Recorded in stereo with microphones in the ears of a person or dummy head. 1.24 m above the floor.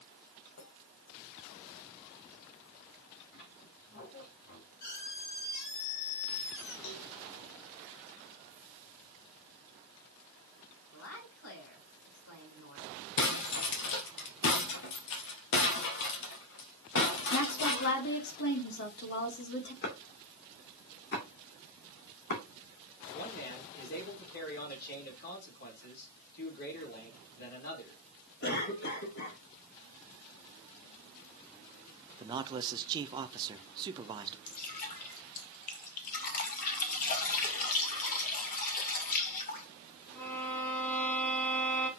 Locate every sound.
0.6 s a clink: 85° left, 5 m
3.3 s a squeak: 60° left (ahead or behind), 4 m
6.8 s a cowbell: 80° left, 3.5 m
10.9 s a woman speaking: 80° left, 6.5 m
13.2 s breaking glass: 65° left (ahead or behind), 3 m
17.3 s a woman speaking: 55° left (ahead or behind), 2.5 m
19.8 s chopping: 60° left (ahead or behind), 2.5 m
23.1 s a man speaking: 55° left (ahead or behind), 3 m
28.4 s a cough: 55° left (ahead or behind), 2.5 m
32.2 s a man speaking: 25° right (ahead or behind), 0.6 m
34.5 s dripping: 45° left (ahead or behind), 2 m
40.1 s a violin: 10° left (ahead or behind), 2.5 m